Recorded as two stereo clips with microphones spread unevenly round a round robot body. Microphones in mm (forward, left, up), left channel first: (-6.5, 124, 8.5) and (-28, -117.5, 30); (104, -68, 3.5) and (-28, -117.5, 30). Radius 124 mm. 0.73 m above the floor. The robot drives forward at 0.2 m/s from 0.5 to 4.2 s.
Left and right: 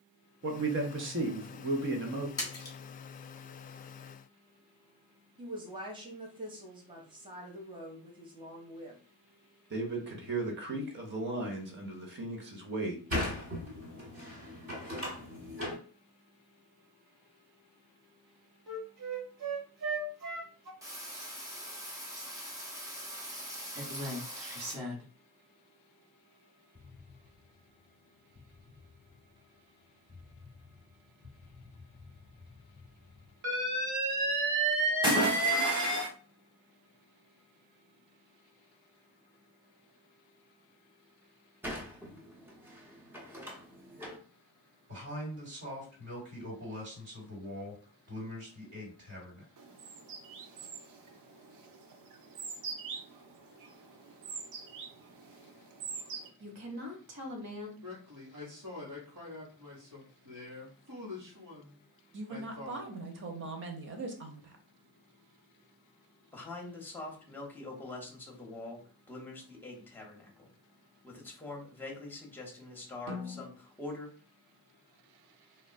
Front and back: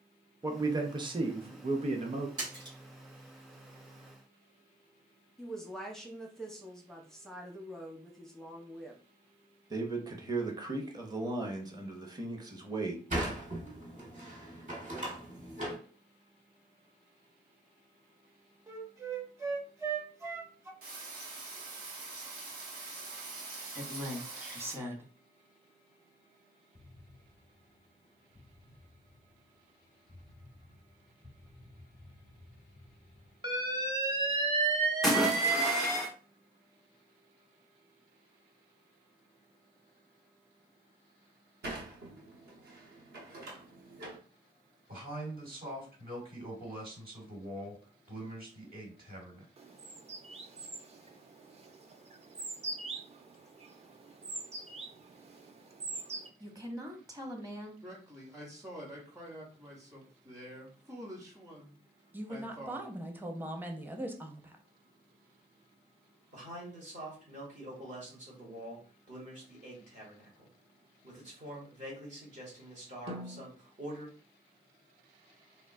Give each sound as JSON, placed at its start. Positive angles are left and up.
{"t": 0.4, "sound": "a man speaking", "azimuth_deg": -90, "distance_m": 0.7}
{"t": 2.4, "sound": "a splash", "azimuth_deg": 140, "distance_m": 1.2}
{"t": 5.4, "sound": "a woman speaking", "azimuth_deg": -40, "distance_m": 0.6}
{"t": 9.7, "sound": "a man speaking", "azimuth_deg": -95, "distance_m": 0.8}
{"t": 13.1, "sound": "a sliding door", "azimuth_deg": -135, "distance_m": 1.7}
{"t": 18.7, "sound": "a flute", "azimuth_deg": -90, "distance_m": 0.9}
{"t": 20.8, "sound": "frying", "azimuth_deg": -175, "distance_m": 0.8}
{"t": 23.8, "sound": "a woman speaking", "azimuth_deg": -80, "distance_m": 1.1}
{"t": 26.7, "sound": "an explosion", "azimuth_deg": -150, "distance_m": 1.8}
{"t": 33.4, "sound": "an alarm", "azimuth_deg": -100, "distance_m": 1.1}
{"t": 35.0, "sound": "a splash", "azimuth_deg": -40, "distance_m": 0.9}
{"t": 41.6, "sound": "a sliding door", "azimuth_deg": -175, "distance_m": 0.6}
{"t": 44.9, "sound": "a man speaking", "azimuth_deg": -140, "distance_m": 1.8}
{"t": 49.6, "sound": "a bird", "azimuth_deg": -110, "distance_m": 0.5}
{"t": 56.4, "sound": "a woman speaking", "azimuth_deg": -90, "distance_m": 1.1}
{"t": 57.8, "sound": "a man speaking", "azimuth_deg": -85, "distance_m": 1.1}
{"t": 62.1, "sound": "a woman speaking", "azimuth_deg": -75, "distance_m": 0.7}
{"t": 66.3, "sound": "a man speaking", "azimuth_deg": 160, "distance_m": 0.9}
{"t": 73.1, "sound": "a snare drum", "azimuth_deg": -120, "distance_m": 1.5}